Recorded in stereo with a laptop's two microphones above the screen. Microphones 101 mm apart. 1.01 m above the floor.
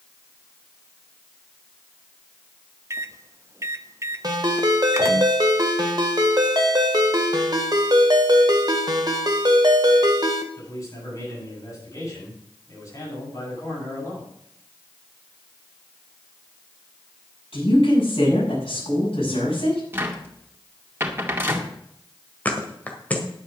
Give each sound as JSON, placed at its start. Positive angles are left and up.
{"t": 2.9, "sound": "a microwave", "side_deg": -30, "distance_m": 0.6}
{"t": 4.2, "sound": "a ringtone", "side_deg": -45, "distance_m": 1.3}
{"t": 10.6, "sound": "a man speaking", "side_deg": 35, "distance_m": 7.0}
{"t": 17.5, "sound": "a woman speaking", "side_deg": 85, "distance_m": 6.0}
{"t": 19.9, "sound": "a cupboard door", "side_deg": -25, "distance_m": 2.0}
{"t": 22.4, "sound": "a thud", "side_deg": 15, "distance_m": 1.6}